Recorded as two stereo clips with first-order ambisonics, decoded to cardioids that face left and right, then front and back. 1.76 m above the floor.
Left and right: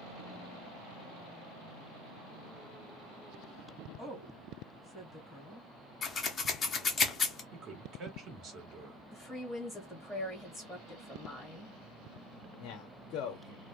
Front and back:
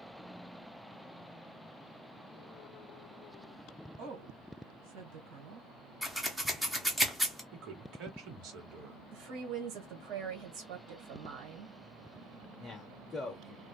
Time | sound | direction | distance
4.0 | a woman speaking | 175° right | 1.3 m
6.0 | scissors | 95° left | 0.6 m
7.5 | a man speaking | 145° right | 1.0 m
9.1 | a woman speaking | 175° right | 1.3 m
12.6 | a man speaking | 70° left | 0.6 m